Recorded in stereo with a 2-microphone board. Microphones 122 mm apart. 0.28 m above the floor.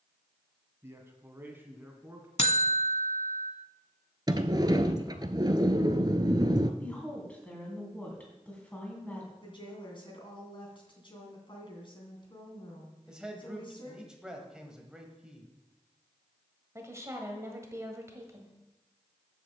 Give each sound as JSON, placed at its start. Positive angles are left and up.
{"t": 0.8, "sound": "a man speaking", "side_deg": -20, "distance_m": 1.7}
{"t": 2.4, "sound": "a buzzer", "side_deg": 65, "distance_m": 0.8}
{"t": 4.3, "sound": "a sliding door", "side_deg": -35, "distance_m": 0.7}
{"t": 6.8, "sound": "a woman speaking", "side_deg": 10, "distance_m": 2.5}
{"t": 9.4, "sound": "a woman speaking", "side_deg": 45, "distance_m": 2.5}
{"t": 13.1, "sound": "a man speaking", "side_deg": -5, "distance_m": 1.5}
{"t": 16.8, "sound": "a woman speaking", "side_deg": -25, "distance_m": 1.6}